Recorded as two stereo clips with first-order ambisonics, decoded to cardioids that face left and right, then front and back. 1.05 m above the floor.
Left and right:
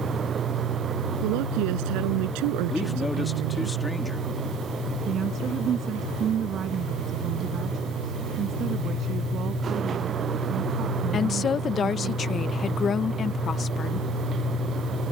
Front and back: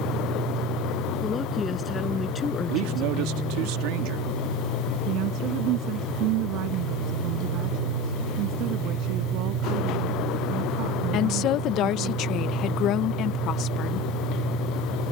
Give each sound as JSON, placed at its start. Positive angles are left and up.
{"t": 1.2, "sound": "a woman speaking", "azimuth_deg": -75}
{"t": 2.7, "sound": "a man speaking", "azimuth_deg": 170}
{"t": 5.1, "sound": "a woman speaking", "azimuth_deg": -150}
{"t": 11.1, "sound": "a woman speaking", "azimuth_deg": 30}